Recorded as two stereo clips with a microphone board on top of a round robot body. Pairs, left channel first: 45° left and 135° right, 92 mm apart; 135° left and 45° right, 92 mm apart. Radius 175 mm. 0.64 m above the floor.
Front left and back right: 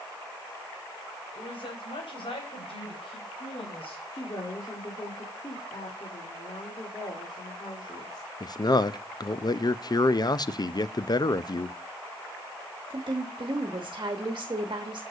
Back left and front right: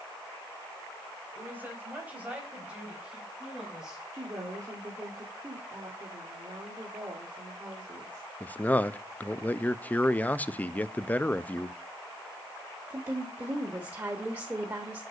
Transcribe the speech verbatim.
It was as much as I could do to keep feeling this. She rose and began to peek after the yonder walls and houses. If not, don't let your curiosity get the better of you. Something blue was tied loosely about his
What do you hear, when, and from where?
1.3 s a woman speaking: 25° left, 4 m; by 4.0 s 40° left, 4.5 m
4.1 s a woman speaking: straight ahead, 3 m
8.4 s a man speaking: 65° left, 0.8 m
12.9 s a woman speaking: 105° right, 1.5 m